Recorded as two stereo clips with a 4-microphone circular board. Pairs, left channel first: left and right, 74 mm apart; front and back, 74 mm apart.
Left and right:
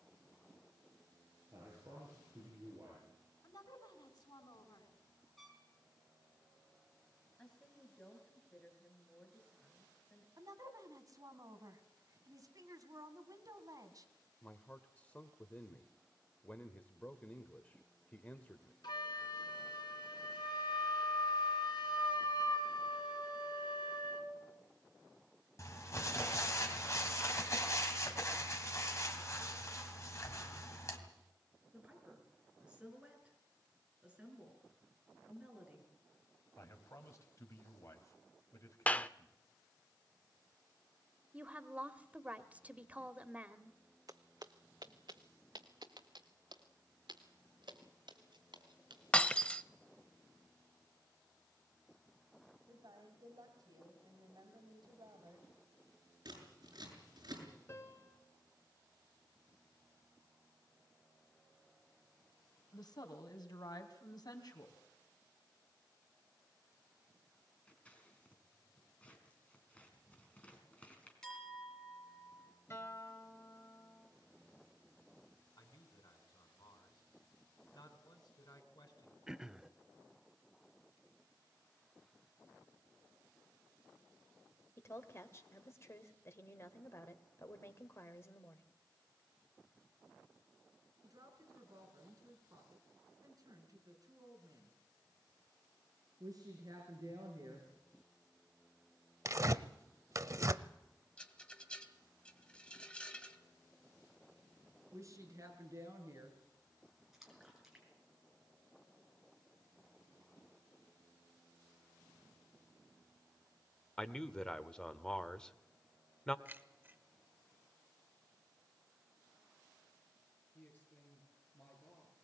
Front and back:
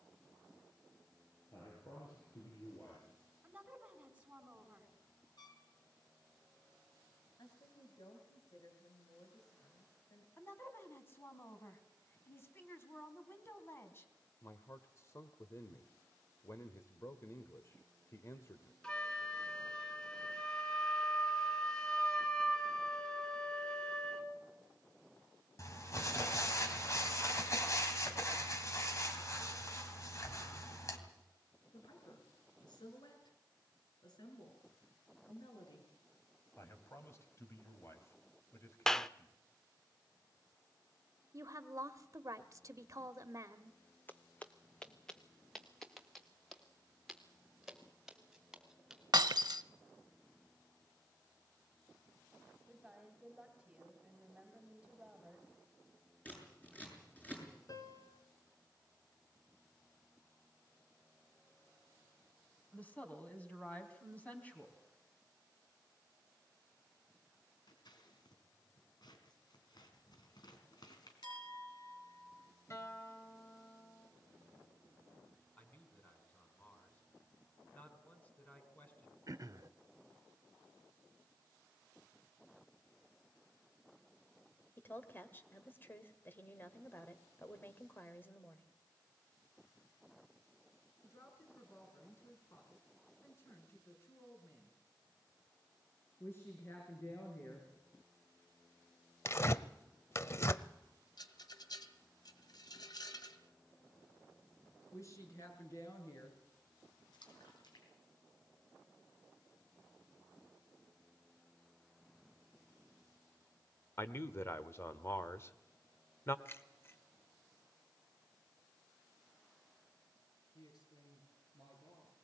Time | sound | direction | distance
1.5 | a man speaking | 40° right | 8 m
3.4 | a woman speaking | 110° left | 4 m
5.4 | a trumpet | straight ahead | 3.5 m
7.4 | a woman speaking | 15° left | 3 m
10.4 | a woman speaking | 55° right | 3 m
14.4 | a man speaking | 25° left | 1.1 m
18.8 | a flute | 80° left | 3.5 m
25.6 | crumpling | 45° left | 3 m
31.7 | a woman speaking | 15° right | 6.5 m
36.6 | a man speaking | 45° left | 3 m
38.9 | a clap | 65° left | 0.5 m
41.3 | a woman speaking | 155° right | 1.3 m
44.1 | footsteps | 65° right | 1.0 m
49.1 | breaking glass | 160° left | 0.8 m
52.7 | a woman speaking | 100° right | 3 m
56.2 | scissors | 70° right | 7 m
57.7 | a piano | 35° left | 2 m
62.7 | a woman speaking | 70° left | 3.5 m
67.7 | scissors | 15° left | 3.5 m
71.2 | a clink | 10° left | 6 m
72.7 | a guitar | 40° left | 2.5 m
75.6 | a man speaking | 65° left | 5 m
79.3 | throat clearing | 170° right | 0.6 m
84.8 | a woman speaking | 50° left | 1.8 m
91.0 | a man speaking | 55° right | 5.5 m
96.2 | a woman speaking | 55° right | 5 m
99.2 | tearing paper | 50° right | 0.7 m
101.2 | a rattle | 15° left | 1.8 m
104.9 | a woman speaking | 45° right | 5 m
107.1 | a splash | 5° right | 6 m
114.0 | a man speaking | 15° left | 0.9 m
116.5 | keys jangling | 40° right | 1.0 m
120.5 | a man speaking | 25° left | 9 m